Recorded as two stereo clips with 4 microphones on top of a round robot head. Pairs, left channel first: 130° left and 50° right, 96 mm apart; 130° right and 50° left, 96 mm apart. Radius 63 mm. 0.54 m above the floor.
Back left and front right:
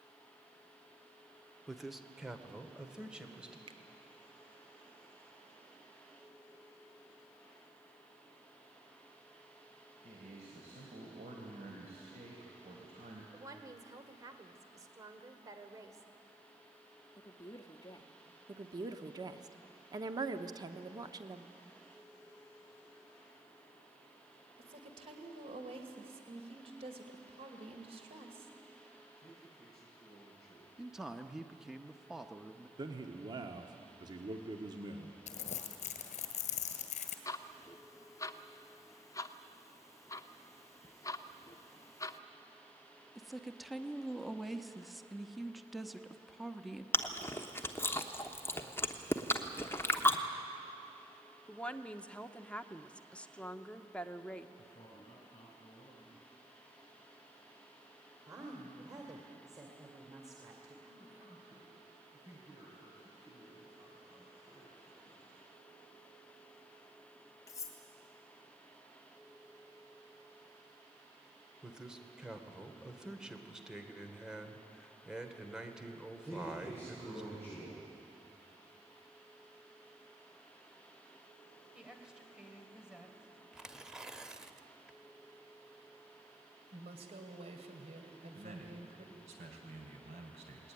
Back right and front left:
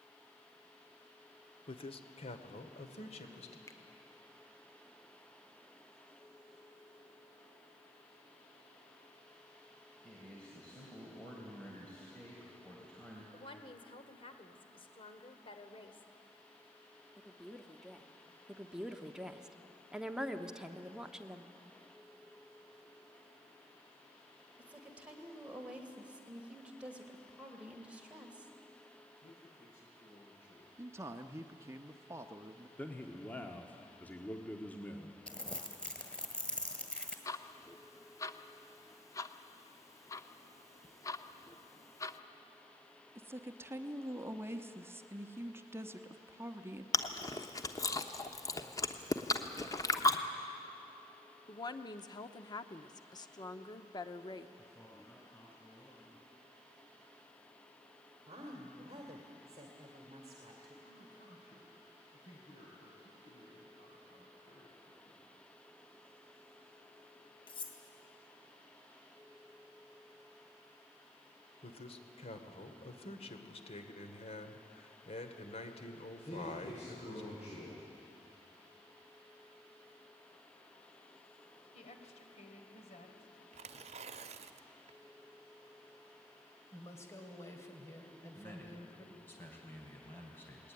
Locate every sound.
1.7 s a man speaking: 140° right, 1.2 m; by 3.6 s 130° right, 2.5 m
3.7 s a finger snap: 75° right, 1.1 m
10.0 s a man speaking: 50° right, 3.5 m
13.3 s a woman speaking: 105° right, 1.8 m
17.2 s a woman speaking: 145° left, 1.1 m
18.5 s a woman speaking: 30° right, 1.0 m
24.6 s a woman speaking: 30° right, 2.5 m
29.2 s a man speaking: 140° right, 9.5 m
30.8 s a man speaking: 35° left, 0.8 m
32.8 s a man speaking: 60° right, 1.4 m
35.3 s crumpling: 150° left, 1.7 m
37.2 s ticking: straight behind, 0.7 m
43.1 s a woman speaking: 40° left, 1.0 m
46.9 s chewing: 170° right, 1.2 m
51.5 s a woman speaking: 155° right, 0.9 m
54.6 s a man speaking: 160° left, 3.5 m
58.3 s a woman speaking: 5° left, 2.5 m
60.9 s a man speaking: 115° right, 4.5 m
67.5 s cutlery clinking: 170° right, 2 m
71.6 s a man speaking: 130° right, 1.9 m
76.2 s a man speaking: 115° right, 9 m
81.7 s a woman speaking: 130° right, 3 m
83.5 s tearing paper: 35° left, 0.8 m
86.7 s a woman speaking: 70° right, 2.5 m
88.3 s a man speaking: 60° right, 4 m